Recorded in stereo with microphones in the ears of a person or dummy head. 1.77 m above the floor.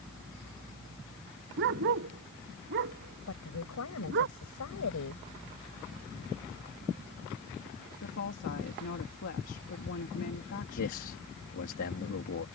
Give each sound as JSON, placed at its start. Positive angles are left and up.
{"t": 1.6, "sound": "a dog barking", "side_deg": -60}
{"t": 3.3, "sound": "a woman speaking", "side_deg": 85}
{"t": 8.0, "sound": "a woman speaking", "side_deg": 70}
{"t": 10.8, "sound": "a man speaking", "side_deg": 65}